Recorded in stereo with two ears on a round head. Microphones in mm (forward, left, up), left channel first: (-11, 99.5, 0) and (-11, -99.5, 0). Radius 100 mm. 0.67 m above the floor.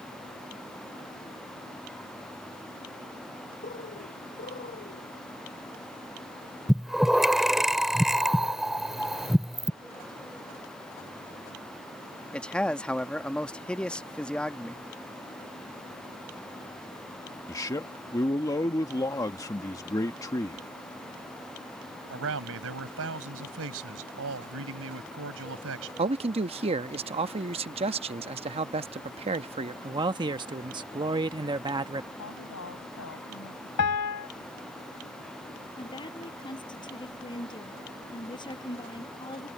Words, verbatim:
It has, however, a most hideous physiognomy. The ship we will load with logs from these great trees. Around me there were thousands of faces, all greeting me with cordial affection. All we can do here is to offer you suggestions as to how best to prepare for you. The wealthier students gloried in their bad rep. The badly constituted blender, in which are combined all the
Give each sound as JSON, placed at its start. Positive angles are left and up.
{"t": 3.6, "sound": "a bird", "side_deg": 35}
{"t": 6.7, "sound": "breathing", "side_deg": 0}
{"t": 12.3, "sound": "a man speaking", "side_deg": 5}
{"t": 17.5, "sound": "a man speaking", "side_deg": 15}
{"t": 22.1, "sound": "a man speaking", "side_deg": -60}
{"t": 26.0, "sound": "a man speaking", "side_deg": -25}
{"t": 29.8, "sound": "a man speaking", "side_deg": -20}
{"t": 32.2, "sound": "a woman speaking", "side_deg": 60}
{"t": 33.8, "sound": "a piano", "side_deg": 75}
{"t": 35.8, "sound": "a woman speaking", "side_deg": 20}